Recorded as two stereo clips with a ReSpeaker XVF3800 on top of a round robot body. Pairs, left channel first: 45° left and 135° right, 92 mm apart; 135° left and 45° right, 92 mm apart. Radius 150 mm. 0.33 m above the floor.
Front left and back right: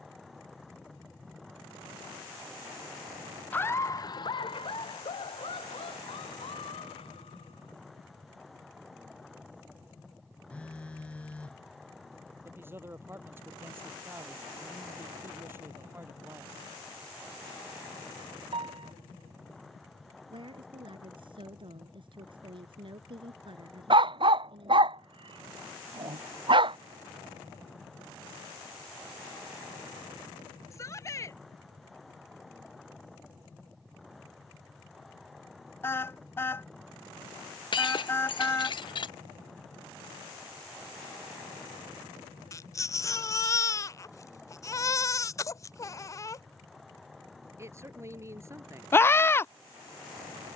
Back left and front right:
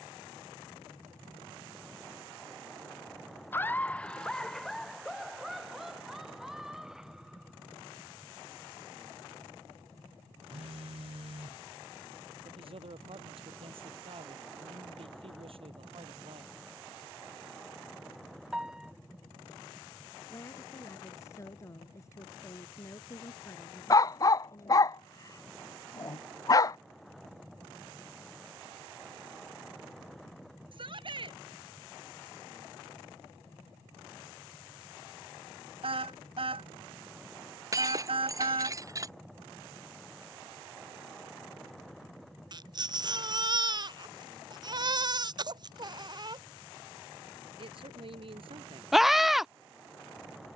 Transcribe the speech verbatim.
These other apartments were densely crowded, remaining previously the heart of life. Where is the luggage so dull as to experience no pleasing clutter and Stop it! It certainly means something. Ah!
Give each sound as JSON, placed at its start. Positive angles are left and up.
{"t": 3.5, "sound": "laughter", "azimuth_deg": 100}
{"t": 10.5, "sound": "a phone buzzing", "azimuth_deg": -30}
{"t": 12.4, "sound": "a man speaking", "azimuth_deg": -65}
{"t": 18.5, "sound": "a piano", "azimuth_deg": -125}
{"t": 20.3, "sound": "a woman speaking", "azimuth_deg": -165}
{"t": 23.9, "sound": "a dog barking", "azimuth_deg": -170}
{"t": 30.7, "sound": "a shout", "azimuth_deg": -15}
{"t": 35.8, "sound": "a car horn", "azimuth_deg": -20}
{"t": 37.7, "sound": "breaking glass", "azimuth_deg": 10}
{"t": 42.5, "sound": "a baby crying", "azimuth_deg": -10}
{"t": 47.6, "sound": "a woman speaking", "azimuth_deg": -75}
{"t": 48.9, "sound": "a scream", "azimuth_deg": 35}